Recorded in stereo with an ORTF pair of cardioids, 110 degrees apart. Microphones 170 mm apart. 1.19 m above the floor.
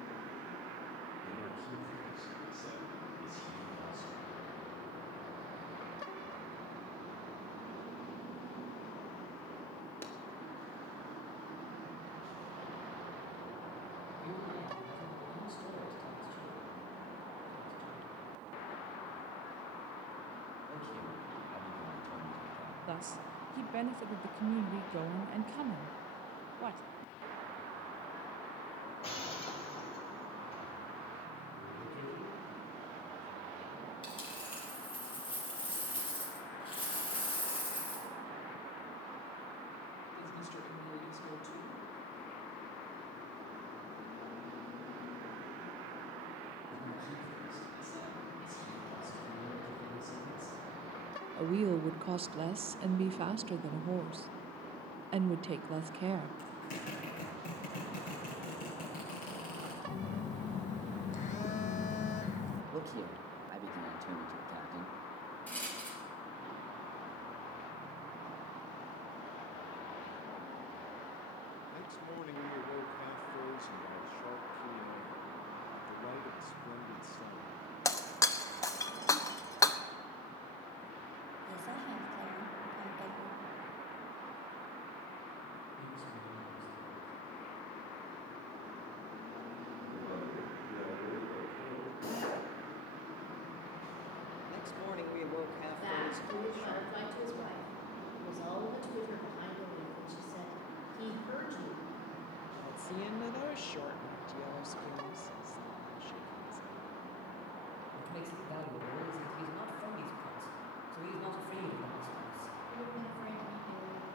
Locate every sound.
1.2 s a man speaking: 5° left, 2.5 m; by 4.0 s 50° left, 3 m
10.0 s a clap: 15° left, 1.9 m
14.2 s a man speaking: 30° left, 7 m
20.7 s a man speaking: 5° left, 5.5 m
22.9 s a woman speaking: 50° right, 0.6 m
29.0 s breaking glass: 35° left, 3.5 m
31.5 s a man speaking: 65° left, 9 m
34.0 s a dropped coin: 30° left, 5 m
40.1 s a woman speaking: 40° left, 4 m
46.7 s a man speaking: 50° left, 7 m
51.4 s a woman speaking: 35° right, 0.6 m
56.4 s a zipper: 60° left, 9 m
59.9 s a phone buzzing: 45° left, 1.0 m
62.7 s a man speaking: 20° right, 1.6 m
65.5 s a rattle: 10° left, 3 m
71.7 s a man speaking: 60° left, 1.0 m
77.8 s breaking glass: 20° left, 1.0 m
81.4 s a woman speaking: 20° right, 3 m
85.8 s a man speaking: 60° left, 6.5 m
89.8 s a man speaking: 65° left, 6.5 m
92.0 s a drill: 60° left, 4.5 m
94.5 s a man speaking: 50° left, 2.0 m
95.8 s a woman speaking: 45° left, 5 m
102.5 s a woman speaking: 60° left, 1.0 m
108.0 s a man speaking: 35° left, 5.5 m
112.7 s a woman speaking: 70° left, 6.5 m